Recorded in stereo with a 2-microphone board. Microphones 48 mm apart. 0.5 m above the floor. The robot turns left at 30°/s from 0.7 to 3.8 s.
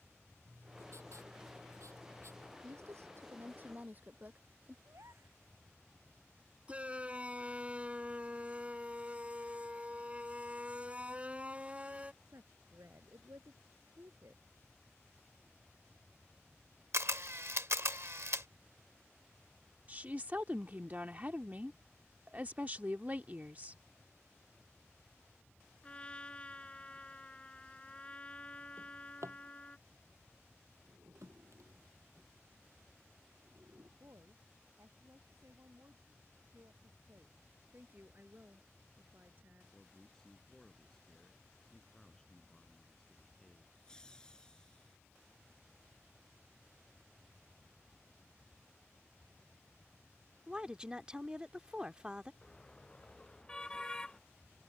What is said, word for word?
Use this as an empty manuscript book. Such dread. It was exquisite. She seldom came down ahead of me, especially of late years. Boys, I should like to say one word to you. Clear up this place. Thank you, I will, replied Tad. For a brute seemed horribly scared. He crouched in the bottom of his little cave. Why did you not tell me of it before, Father?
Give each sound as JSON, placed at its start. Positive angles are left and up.
{"t": 0.5, "sound": "writing", "azimuth_deg": -65}
{"t": 2.6, "sound": "a woman speaking", "azimuth_deg": -110}
{"t": 4.8, "sound": "a gasp", "side_deg": -85}
{"t": 6.7, "sound": "a shout", "side_deg": -25}
{"t": 12.2, "sound": "a woman speaking", "side_deg": -80}
{"t": 16.9, "sound": "a camera shutter", "side_deg": -65}
{"t": 19.9, "sound": "a woman speaking", "side_deg": -35}
{"t": 25.8, "sound": "a trumpet", "side_deg": 25}
{"t": 28.8, "sound": "a drawer", "side_deg": -85}
{"t": 34.0, "sound": "a woman speaking", "side_deg": -70}
{"t": 37.7, "sound": "a woman speaking", "side_deg": -45}
{"t": 39.7, "sound": "a man speaking", "side_deg": 10}
{"t": 43.8, "sound": "laughter", "side_deg": 15}
{"t": 50.5, "sound": "a woman speaking", "side_deg": -20}
{"t": 52.4, "sound": "a car horn", "side_deg": 15}